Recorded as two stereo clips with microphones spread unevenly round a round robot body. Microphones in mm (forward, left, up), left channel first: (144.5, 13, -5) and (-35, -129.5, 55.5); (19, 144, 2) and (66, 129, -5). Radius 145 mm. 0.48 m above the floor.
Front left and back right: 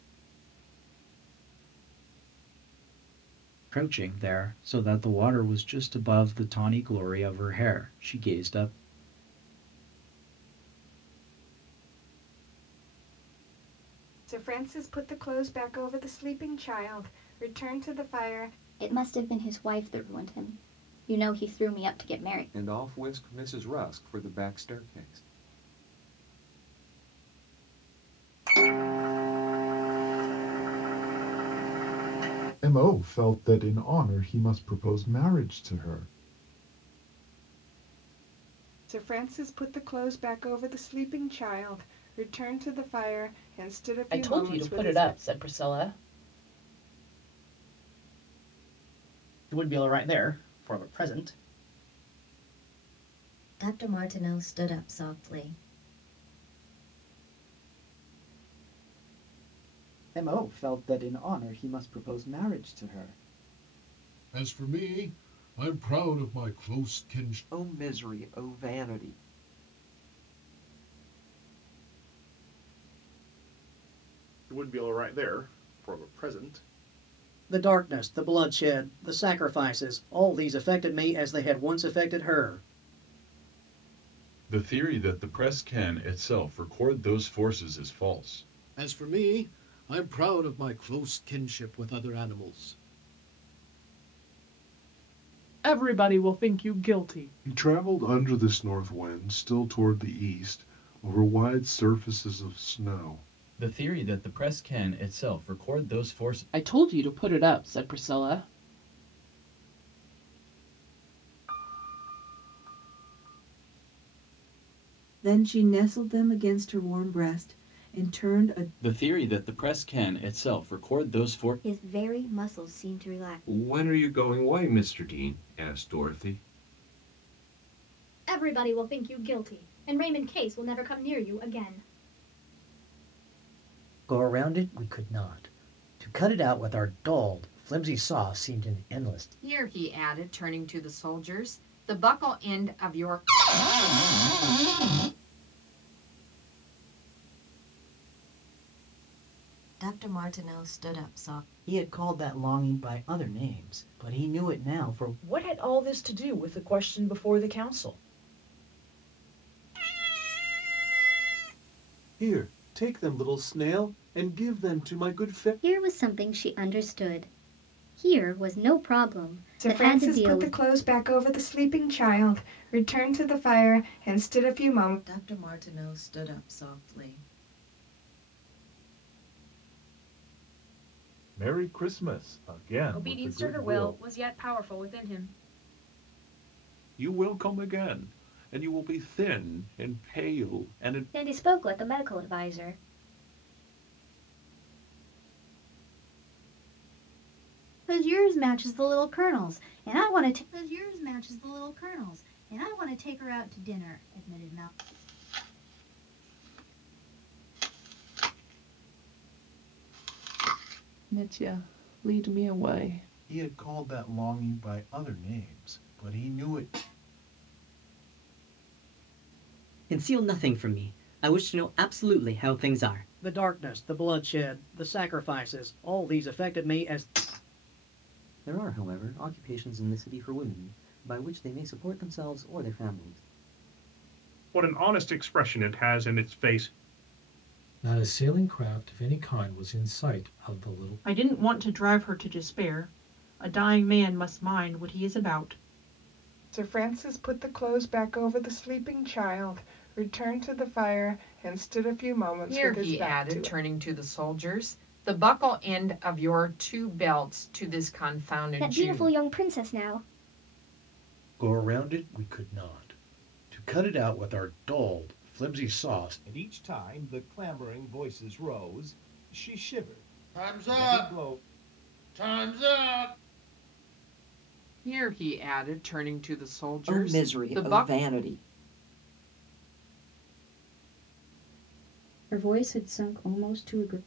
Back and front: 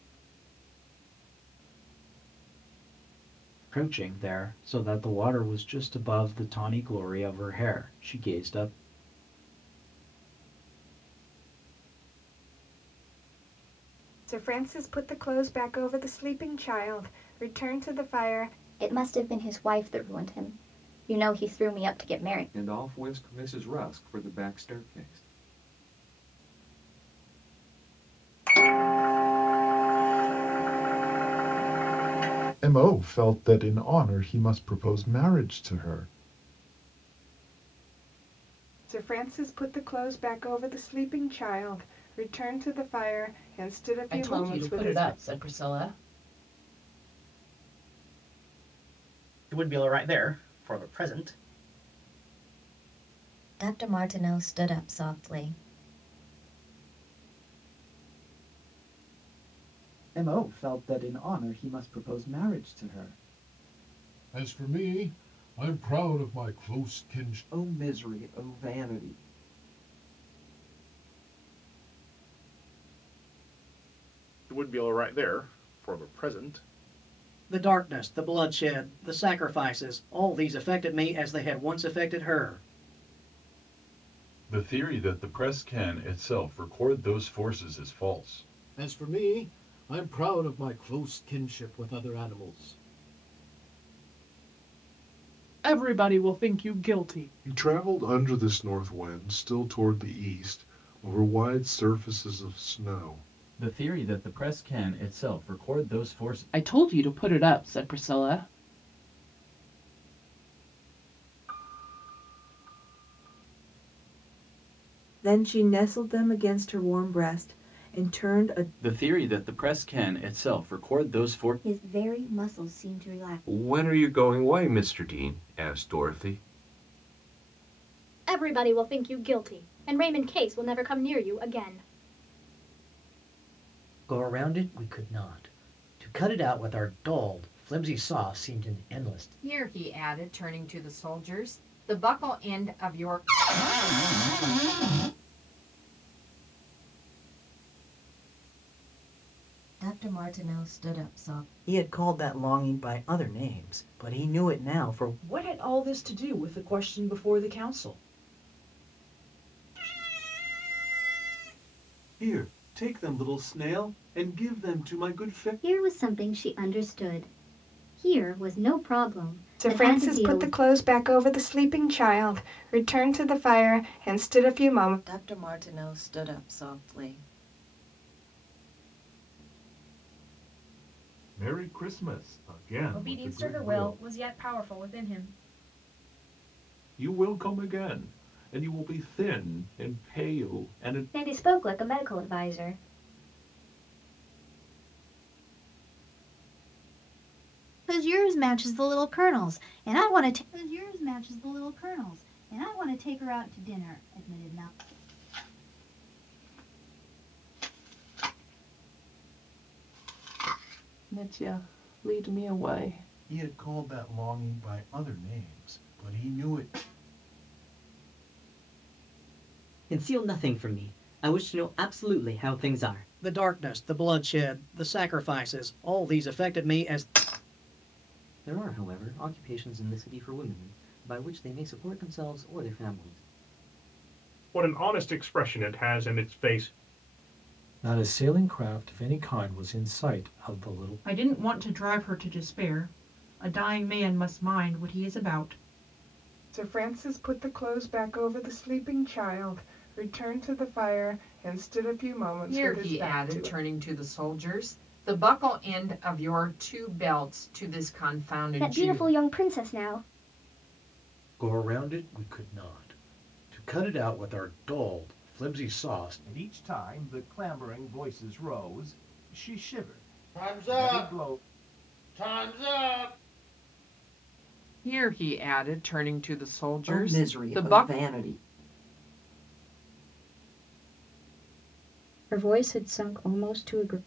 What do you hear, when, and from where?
3.7 s a man speaking: 125° right, 0.7 m
14.3 s a woman speaking: 120° left, 1.4 m
18.8 s a woman speaking: 10° left, 1.3 m
22.5 s a man speaking: 60° right, 1.2 m
28.5 s a microwave: 135° left, 0.9 m
32.6 s a man speaking: 85° left, 1.5 m
38.9 s a woman speaking: 155° left, 0.9 m
44.1 s a woman speaking: 50° right, 1.9 m
49.5 s a man speaking: 10° right, 1.5 m
53.6 s a woman speaking: 45° left, 1.9 m
60.1 s a man speaking: 55° right, 1.3 m
64.3 s a man speaking: 100° right, 1.8 m
67.5 s a woman speaking: 45° right, 1.2 m
74.5 s a man speaking: 125° left, 0.9 m
77.5 s a man speaking: 55° right, 1.0 m
84.5 s a man speaking: 100° right, 1.6 m
88.8 s a man speaking: 125° right, 0.8 m
95.6 s a woman speaking: straight ahead, 0.9 m
97.5 s a man speaking: 10° right, 1.5 m
103.6 s a man speaking: 80° right, 1.7 m
106.5 s a woman speaking: 140° left, 0.7 m
111.5 s a piano: 55° right, 2 m
115.2 s a woman speaking: 135° left, 1.6 m
118.8 s a man speaking: 5° left, 1.0 m
121.6 s a woman speaking: 45° right, 1.1 m
123.5 s a man speaking: 35° left, 1.8 m
128.3 s a woman speaking: 40° left, 1.6 m
134.1 s a man speaking: 50° right, 0.7 m
139.4 s a woman speaking: 110° right, 1.8 m
143.3 s a cupboard door: 65° right, 1.9 m
149.8 s a woman speaking: 55° right, 2.5 m
151.7 s a man speaking: 140° left, 0.9 m
155.2 s a woman speaking: 50° right, 1.9 m
159.8 s a cat meowing: 60° right, 1.4 m
162.2 s a man speaking: 60° right, 1.8 m
165.6 s a woman speaking: 100° right, 0.9 m
169.6 s a woman speaking: 40° left, 1.7 m
175.1 s a woman speaking: 35° left, 1.6 m
181.4 s a man speaking: 80° right, 1.7 m
182.9 s a woman speaking: 50° right, 2.5 m
187.0 s a man speaking: 95° right, 0.9 m
191.1 s a woman speaking: 155° left, 1.4 m
197.9 s a woman speaking: 75° left, 0.9 m
200.5 s a woman speaking: 90° right, 1.9 m
204.8 s chewing: 110° right, 1.3 m
211.1 s a woman speaking: 125° right, 0.7 m
213.3 s a man speaking: 45° right, 1.9 m
216.7 s a snare drum: 65° right, 2 m
219.9 s a man speaking: 110° right, 0.7 m
223.2 s a man speaking: 60° left, 0.7 m
227.2 s a dropped coin: 105° left, 1.2 m
228.5 s a man speaking: 45° right, 0.9 m
234.5 s a man speaking: 145° right, 0.9 m
237.8 s a man speaking: 10° left, 1.4 m
241.1 s a woman speaking: 40° right, 2.0 m
246.5 s a woman speaking: 50° right, 1.7 m
252.5 s a woman speaking: 50° right, 1.9 m
258.6 s a woman speaking: 175° left, 0.8 m
261.4 s a man speaking: 105° right, 0.7 m
266.3 s a man speaking: 70° right, 2 m
270.4 s a man speaking: 145° right, 1.1 m
274.9 s a woman speaking: 115° left, 0.8 m
276.9 s a woman speaking: 70° right, 1.3 m
282.3 s a woman speaking: 75° left, 1.5 m